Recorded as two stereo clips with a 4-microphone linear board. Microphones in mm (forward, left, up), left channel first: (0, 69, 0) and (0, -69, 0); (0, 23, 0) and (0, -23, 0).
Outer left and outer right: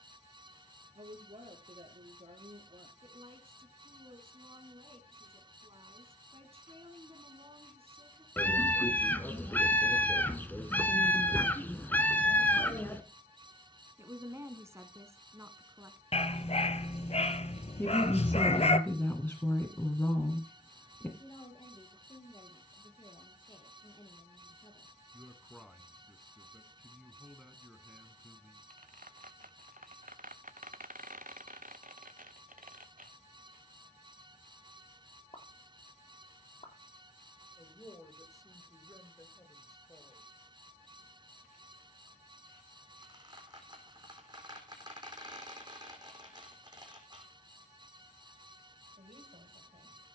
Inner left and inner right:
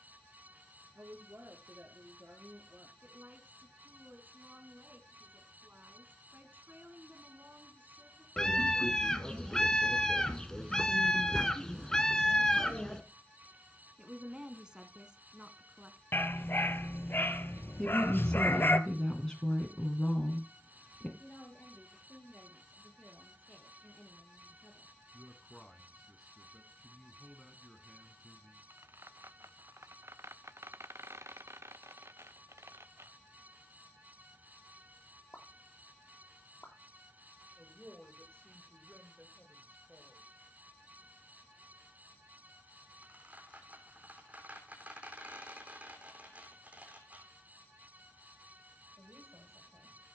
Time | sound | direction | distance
0.9 | a woman speaking | 55° right (ahead or behind) | 4 m
3.0 | a woman speaking | 45° right (ahead or behind) | 2 m
8.4 | a scream | 15° left (ahead or behind) | 1.5 m
14.0 | a woman speaking | 20° right (ahead or behind) | 1.3 m
16.1 | a dog barking | 50° left (ahead or behind) | 1.0 m
17.8 | a woman speaking | 15° left (ahead or behind) | 1.9 m
21.2 | a woman speaking | 35° left (ahead or behind) | 4 m
25.1 | a man speaking | centre (ahead or behind) | 1.3 m
28.7 | a squeak | 75° right (ahead or behind) | 0.7 m
35.3 | a pop | 45° left (ahead or behind) | 2.5 m
37.6 | a woman speaking | 25° left (ahead or behind) | 2.5 m
43.0 | a squeak | 30° right (ahead or behind) | 4 m
49.0 | a woman speaking | 75° right (ahead or behind) | 6 m